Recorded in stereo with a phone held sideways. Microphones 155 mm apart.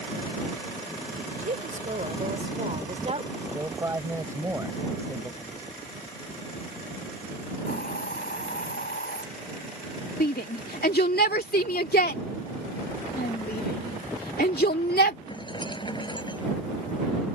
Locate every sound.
1.4 s a woman speaking: 55° right (ahead or behind); by 3.3 s 40° right (ahead or behind)
3.4 s a man speaking: 20° right (ahead or behind)
7.7 s a hiss: 75° left (ahead or behind)
10.2 s a shout: 85° left
15.2 s a rattle: 30° left (ahead or behind)